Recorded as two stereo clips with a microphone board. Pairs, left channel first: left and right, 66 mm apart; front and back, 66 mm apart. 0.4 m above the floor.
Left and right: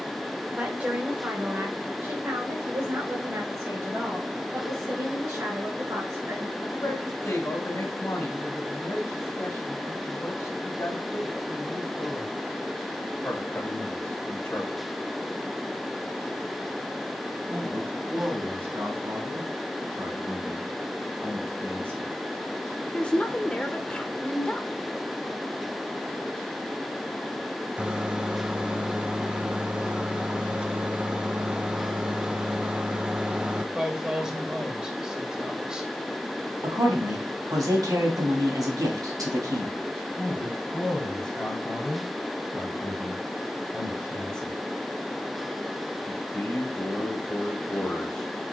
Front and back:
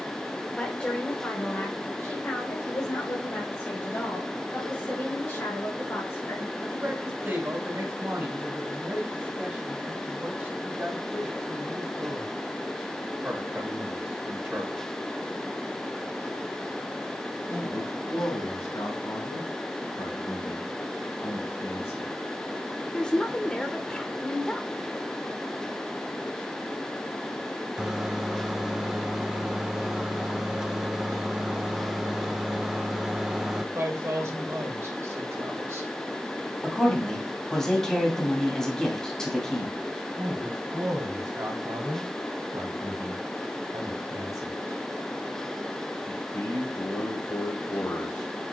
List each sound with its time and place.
0.6 s a woman speaking: 60° right, 1.0 m; by 6.5 s 40° right, 4 m
6.6 s a man speaking: 125° left, 2.5 m
13.2 s a man speaking: 130° left, 1.8 m
17.5 s a man speaking: 40° right, 3.5 m
22.9 s a woman speaking: 50° left, 1.0 m
27.8 s a microwave: 120° right, 0.6 m
33.8 s a man speaking: 165° right, 1.7 m
36.6 s a man speaking: 80° right, 2.5 m
40.2 s a man speaking: 165° left, 1.8 m
46.1 s a man speaking: 25° left, 1.6 m